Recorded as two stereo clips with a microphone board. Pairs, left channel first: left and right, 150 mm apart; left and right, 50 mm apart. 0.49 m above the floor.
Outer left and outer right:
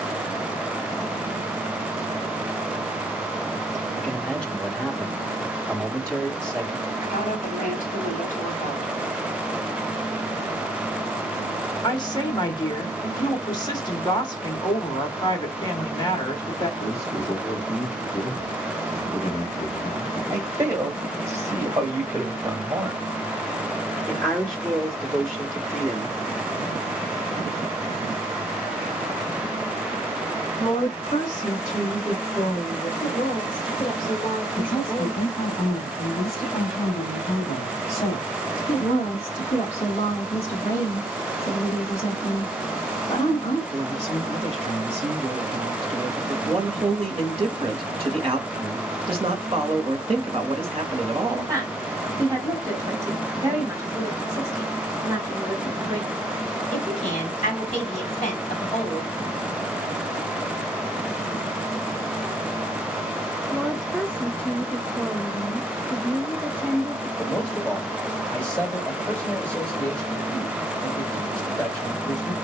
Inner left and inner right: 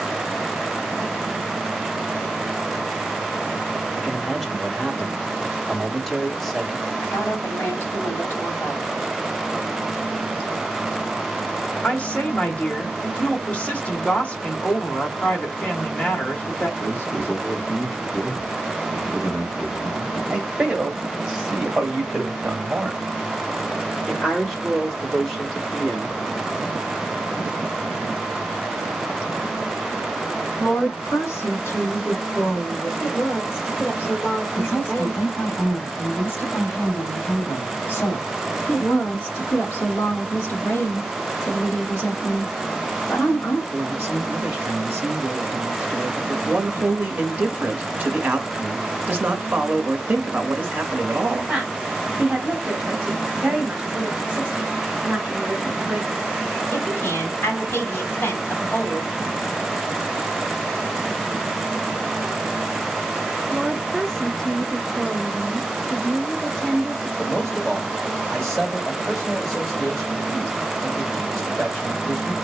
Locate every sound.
3.9 s a man speaking: 5° left (ahead or behind), 1.3 m
7.0 s a woman speaking: 55° left (ahead or behind), 3 m
11.8 s a woman speaking: 25° left (ahead or behind), 1.5 m
16.8 s a man speaking: 45° left (ahead or behind), 2.5 m
20.3 s a man speaking: 20° right (ahead or behind), 1.8 m
24.1 s a woman speaking: 5° left (ahead or behind), 1.5 m
30.6 s a woman speaking: 50° left (ahead or behind), 2.5 m
33.0 s a woman speaking: 40° left (ahead or behind), 1.9 m
34.6 s a woman speaking: 40° left (ahead or behind), 1.6 m
38.7 s a woman speaking: 40° left (ahead or behind), 2 m
43.7 s a man speaking: 35° right (ahead or behind), 1.6 m
46.5 s a man speaking: 35° right (ahead or behind), 1.5 m
51.3 s a woman speaking: 25° right (ahead or behind), 1.8 m
56.7 s a woman speaking: 45° left (ahead or behind), 3.5 m
63.5 s a woman speaking: 10° left (ahead or behind), 1.0 m
67.2 s a man speaking: 15° left (ahead or behind), 2.0 m